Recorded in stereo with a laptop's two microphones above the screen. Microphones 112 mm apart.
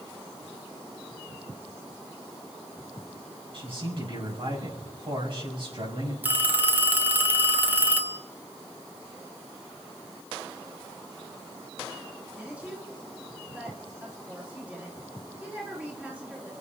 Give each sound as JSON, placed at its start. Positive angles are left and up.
{"t": 3.5, "sound": "a man speaking", "side_deg": -50, "distance_m": 6.5}
{"t": 6.2, "sound": "a phone ringing", "side_deg": -15, "distance_m": 1.4}
{"t": 12.4, "sound": "a woman speaking", "side_deg": -15, "distance_m": 3.0}